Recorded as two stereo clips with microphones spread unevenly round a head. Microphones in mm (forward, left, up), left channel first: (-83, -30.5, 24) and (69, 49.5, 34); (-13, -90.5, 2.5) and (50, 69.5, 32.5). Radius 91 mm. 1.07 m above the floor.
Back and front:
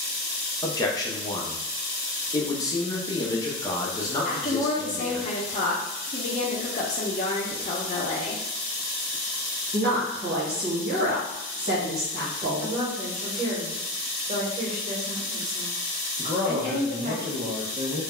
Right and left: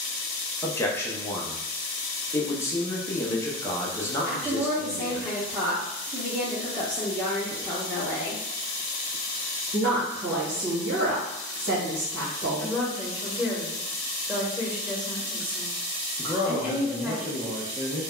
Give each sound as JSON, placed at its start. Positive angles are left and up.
{"t": 0.6, "sound": "a man speaking", "azimuth_deg": -125, "distance_m": 0.6}
{"t": 4.2, "sound": "a woman speaking", "azimuth_deg": 160, "distance_m": 0.6}
{"t": 9.7, "sound": "a woman speaking", "azimuth_deg": 45, "distance_m": 1.4}
{"t": 12.6, "sound": "a woman speaking", "azimuth_deg": -20, "distance_m": 1.3}
{"t": 16.2, "sound": "a man speaking", "azimuth_deg": -20, "distance_m": 0.8}